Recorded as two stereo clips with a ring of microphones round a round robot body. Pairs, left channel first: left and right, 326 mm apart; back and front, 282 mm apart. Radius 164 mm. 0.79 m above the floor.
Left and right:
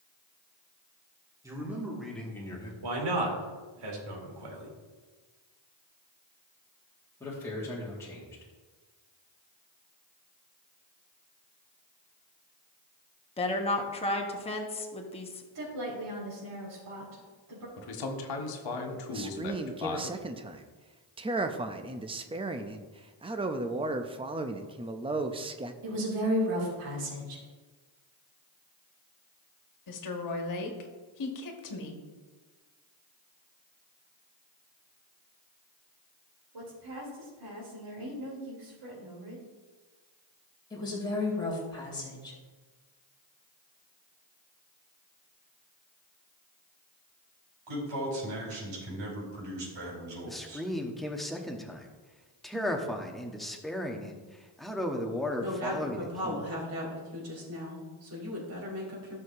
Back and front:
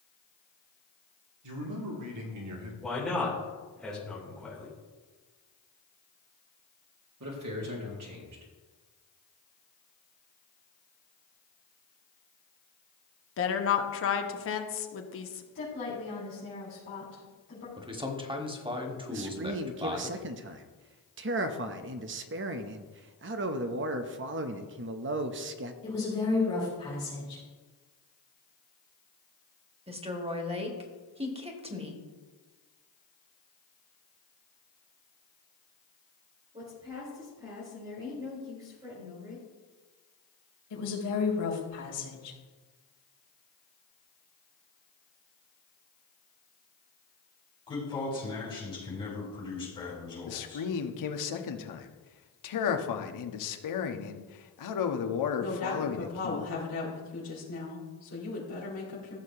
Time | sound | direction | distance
1.4 | a man speaking | 10° right | 2.5 m
2.8 | a man speaking | 90° right | 3 m
7.2 | a man speaking | 10° left | 2.0 m
13.4 | a woman speaking | 160° left | 1.2 m
15.6 | a woman speaking | 125° right | 4.5 m
17.8 | a man speaking | 70° left | 1.7 m
19.1 | a man speaking | 20° right | 0.6 m
25.8 | a woman speaking | 110° right | 2.5 m
29.9 | a woman speaking | 70° left | 1.7 m
36.5 | a woman speaking | 75° right | 3.5 m
40.7 | a woman speaking | 165° left | 3.5 m
47.7 | a man speaking | 105° right | 5 m
50.3 | a man speaking | straight behind | 1.0 m
55.4 | a woman speaking | 135° right | 4 m